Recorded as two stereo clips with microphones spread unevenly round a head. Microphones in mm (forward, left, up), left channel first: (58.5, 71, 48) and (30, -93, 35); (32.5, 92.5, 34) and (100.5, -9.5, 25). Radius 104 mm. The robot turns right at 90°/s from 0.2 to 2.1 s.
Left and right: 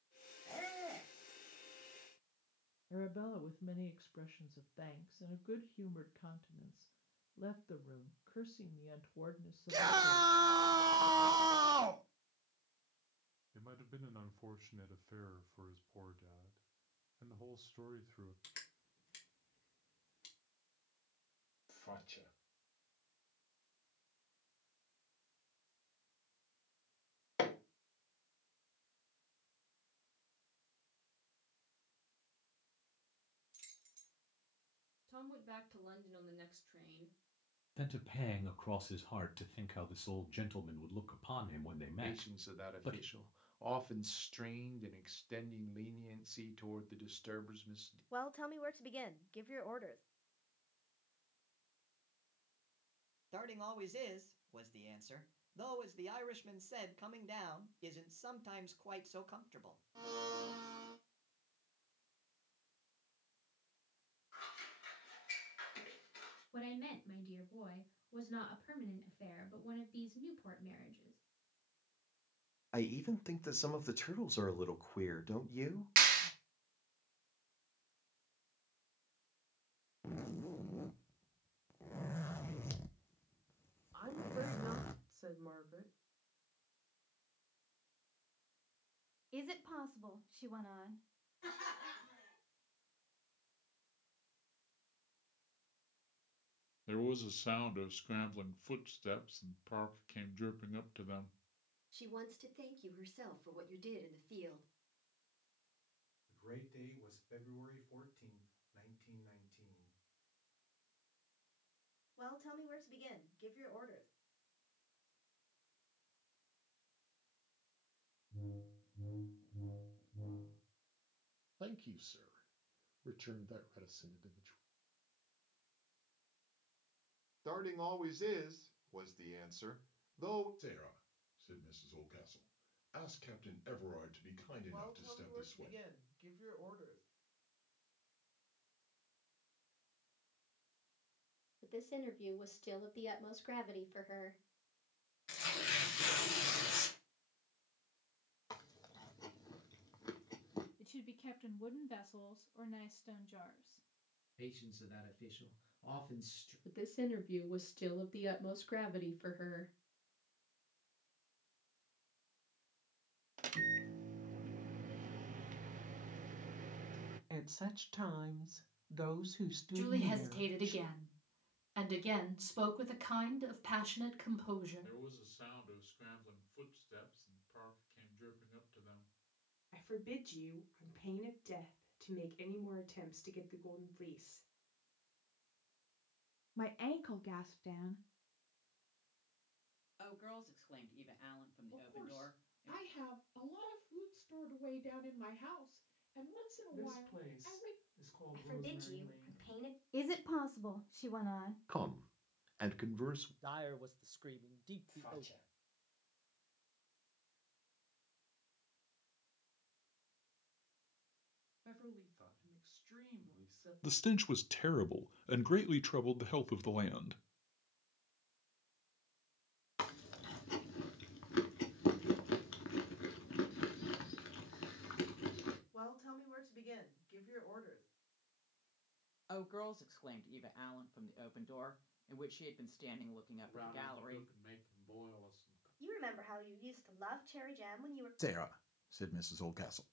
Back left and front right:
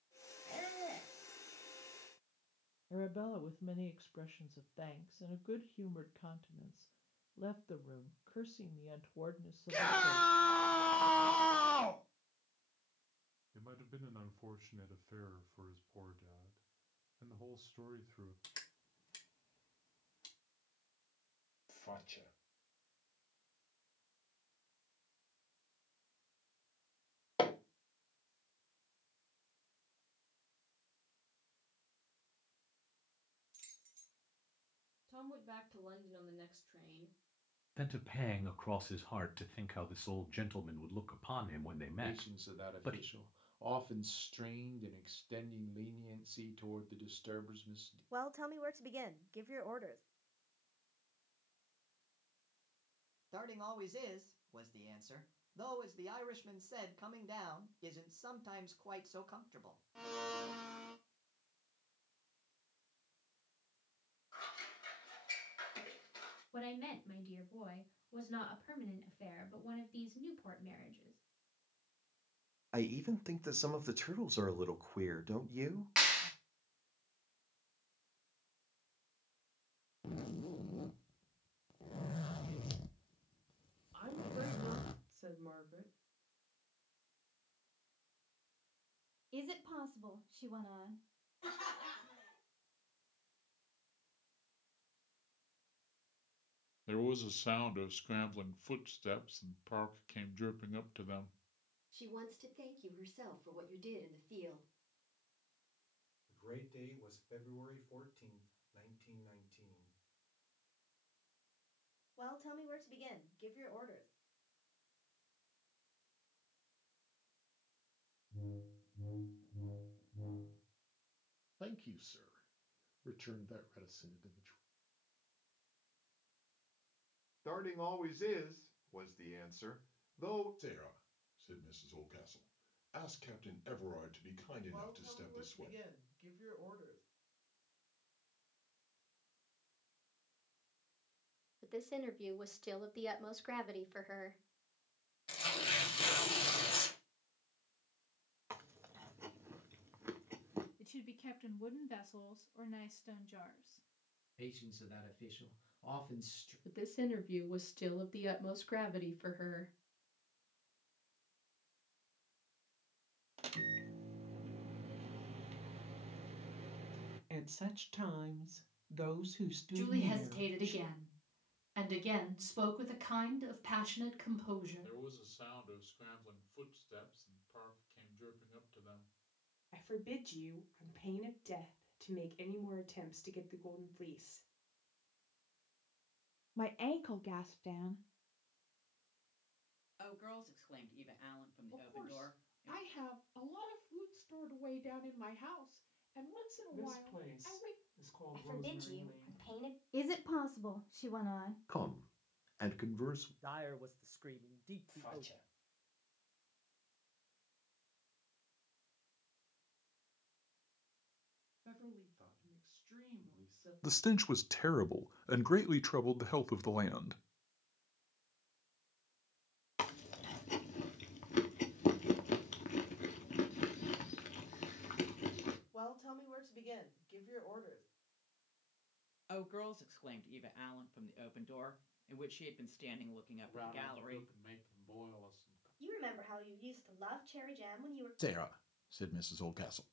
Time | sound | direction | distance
0.5 | a squeak | 150° left | 3.5 m
2.9 | a woman speaking | 105° left | 0.7 m
9.7 | a scream | 155° right | 0.6 m
13.5 | a man speaking | 60° right | 1.0 m
18.4 | crushing | 70° left | 2 m
21.7 | a man speaking | 115° left | 1.6 m
27.4 | hammering | 75° left | 1.2 m
33.5 | keys jangling | 55° right | 2 m
35.1 | a woman speaking | 110° right | 1.6 m
37.8 | a man speaking | 45° left | 0.8 m
42.0 | a man speaking | 15° right | 1.5 m
48.1 | a woman speaking | 5° right | 0.7 m
53.3 | a man speaking | 85° right | 1.1 m
60.0 | a blender | 150° right | 0.6 m
64.3 | scissors | 70° left | 2.5 m
66.5 | a woman speaking | 125° left | 4 m
72.7 | a man speaking | 5° left | 1.0 m
76.0 | a clap | 140° right | 1.0 m
80.0 | a zipper | 155° left | 0.6 m
83.9 | a woman speaking | 30° right | 1.3 m
89.3 | a woman speaking | 20° right | 1.6 m
91.4 | laughter | 90° left | 5 m
96.9 | a man speaking | 125° left | 0.8 m
101.9 | a woman speaking | 75° right | 2 m
106.3 | a man speaking | 85° left | 4 m
112.2 | a woman speaking | 90° left | 3 m
118.3 | a whoosh | 135° left | 1.3 m
121.6 | a man speaking | 145° right | 0.7 m
127.5 | a man speaking | 160° right | 1.2 m
130.6 | a man speaking | 90° left | 3.5 m
134.7 | a woman speaking | 45° right | 3.5 m
141.6 | a woman speaking | 30° left | 2.0 m
145.3 | tearing paper | 80° left | 1.8 m
148.5 | chewing | 10° left | 1.2 m
150.8 | a woman speaking | 135° left | 1.2 m
154.4 | a man speaking | 120° left | 4 m
156.7 | a woman speaking | 130° left | 1.5 m
163.4 | a microwave | 70° right | 0.6 m
167.3 | a woman speaking | 40° right | 1.2 m
169.8 | a woman speaking | 50° right | 2.5 m
174.8 | a man speaking | 85° left | 4 m
179.7 | a woman speaking | 95° left | 3 m
186.6 | a woman speaking | 90° left | 0.6 m
190.0 | a woman speaking | 130° left | 1.7 m
191.7 | a woman speaking | 120° left | 4.5 m
196.7 | a woman speaking | 115° left | 4.5 m
198.3 | a woman speaking | 85° left | 5 m
199.9 | a woman speaking | 135° left | 0.9 m
201.7 | a man speaking | 170° right | 0.8 m
203.4 | a man speaking | 85° right | 0.6 m
204.9 | a man speaking | 125° left | 2.5 m
211.7 | a woman speaking | 85° right | 2.5 m
213.8 | a man speaking | 70° left | 0.5 m
219.8 | chewing | 110° left | 0.8 m
225.7 | a woman speaking | 95° left | 4.5 m
229.3 | a woman speaking | 150° left | 0.9 m
233.5 | a man speaking | 110° left | 2.5 m
235.8 | a woman speaking | 25° right | 2.5 m
238.2 | a man speaking | 145° left | 0.6 m